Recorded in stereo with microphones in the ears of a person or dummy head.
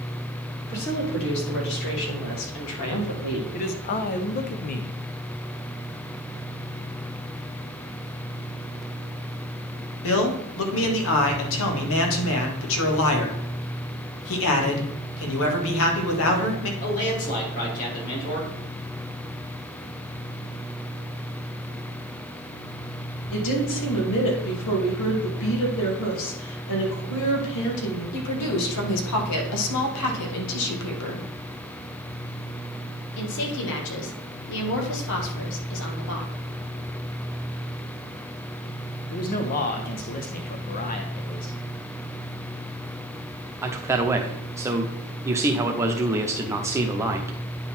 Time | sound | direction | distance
0.7 | a woman speaking | 50° left (ahead or behind) | 4.5 m
3.5 | a man speaking | 40° left (ahead or behind) | 0.8 m
10.0 | a man speaking | 70° left (ahead or behind) | 1.9 m
16.8 | a man speaking | 45° left (ahead or behind) | 4.5 m
23.3 | a woman speaking | 70° left (ahead or behind) | 3 m
28.1 | a woman speaking | 85° left | 2.0 m
33.2 | a woman speaking | 65° left (ahead or behind) | 1.8 m
39.1 | a man speaking | 35° left (ahead or behind) | 0.8 m
43.6 | a man speaking | 15° right (ahead or behind) | 0.9 m